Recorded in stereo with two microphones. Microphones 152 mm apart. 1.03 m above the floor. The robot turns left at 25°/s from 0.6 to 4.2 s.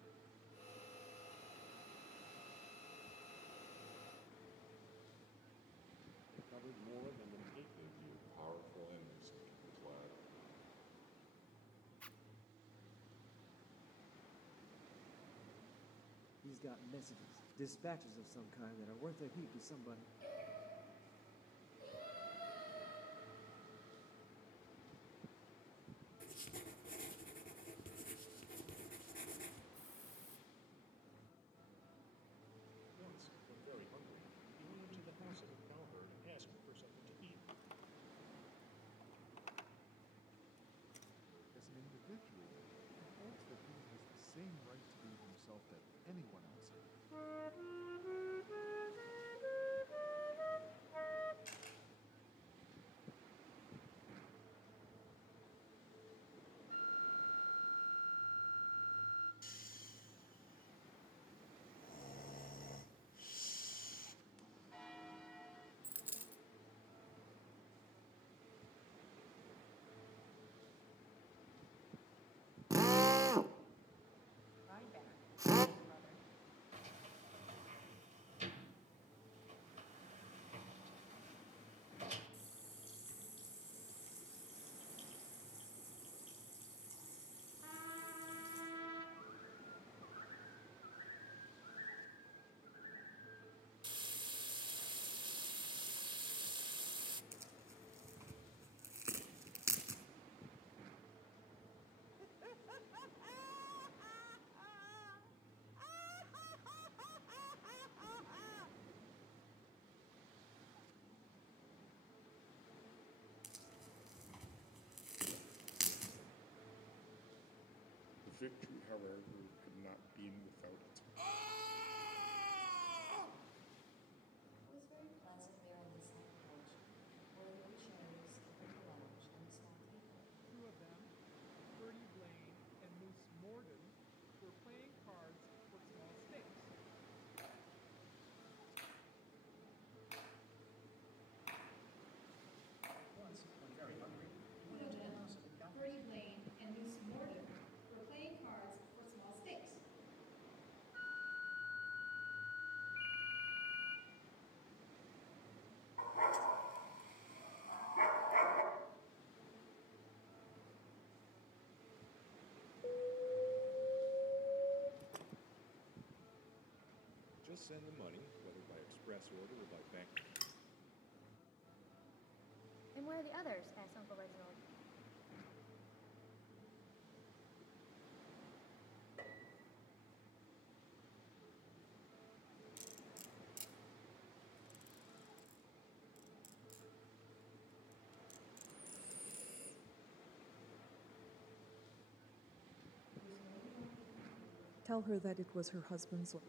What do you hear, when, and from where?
6.3 s a man speaking: 50° right (ahead or behind), 1.2 m
7.8 s a man speaking: 50° right (ahead or behind), 3.5 m
12.0 s a zipper: 10° left (ahead or behind), 1.3 m
16.4 s a man speaking: 20° left (ahead or behind), 0.8 m
20.2 s singing: 75° left (ahead or behind), 9.5 m
26.2 s writing: 65° left (ahead or behind), 2.5 m
29.7 s a hiss: 50° left (ahead or behind), 2.5 m
33.0 s a man speaking: 50° right (ahead or behind), 3.5 m
37.5 s a running tap: 50° left (ahead or behind), 1.4 m
41.5 s a man speaking: 5° right (ahead or behind), 0.9 m
47.1 s a flute: 10° left (ahead or behind), 1.0 m
51.5 s a camera shutter: 65° left (ahead or behind), 4.5 m
56.7 s a flute: 70° left (ahead or behind), 1.9 m
59.4 s snoring: 70° left (ahead or behind), 0.8 m
64.4 s a bell: 5° left (ahead or behind), 1.0 m
65.8 s a dropped coin: 15° right (ahead or behind), 1.1 m
72.7 s a drill: 20° right (ahead or behind), 0.8 m
74.7 s a woman speaking: 5° left (ahead or behind), 6.5 m
76.7 s a sliding door: 50° right (ahead or behind), 1.9 m
82.3 s a running tap: 40° left (ahead or behind), 9.5 m
87.6 s a trumpet: 25° right (ahead or behind), 7 m
89.2 s a bird: 45° left (ahead or behind), 4 m
93.8 s frying: 30° right (ahead or behind), 1.1 m
97.3 s tearing paper: 20° right (ahead or behind), 4.5 m
102.2 s laughter: 15° right (ahead or behind), 1.5 m
108.0 s a splash: 10° left (ahead or behind), 0.6 m
113.4 s tearing paper: centre (ahead or behind), 6 m
118.2 s a man speaking: 80° left, 1.4 m
121.2 s a scream: 70° right (ahead or behind), 2.5 m
124.6 s a woman speaking: 30° left (ahead or behind), 7 m
130.5 s a woman speaking: 5° left (ahead or behind), 1.2 m
137.4 s a clap: 50° left (ahead or behind), 8.5 m
143.2 s a man speaking: 20° right (ahead or behind), 6.5 m
144.7 s a woman speaking: 55° left (ahead or behind), 9 m
150.9 s a flute: 10° right (ahead or behind), 3 m
153.0 s a ringtone: 25° right (ahead or behind), 2.5 m
156.0 s a dog barking: 65° left (ahead or behind), 4 m
162.8 s an alarm: 50° left (ahead or behind), 1.8 m
165.0 s a splash: 50° right (ahead or behind), 0.9 m
167.4 s a man speaking: 65° right (ahead or behind), 1.0 m
170.2 s dripping: 65° left (ahead or behind), 1.7 m
172.9 s a woman speaking: 20° left (ahead or behind), 1.5 m
179.2 s a piano: 15° right (ahead or behind), 5 m
182.8 s cutlery clinking: 60° right (ahead or behind), 2 m
188.5 s breathing: 70° left (ahead or behind), 2 m
193.1 s a woman speaking: 75° left (ahead or behind), 5.5 m
194.8 s a woman speaking: 20° right (ahead or behind), 0.6 m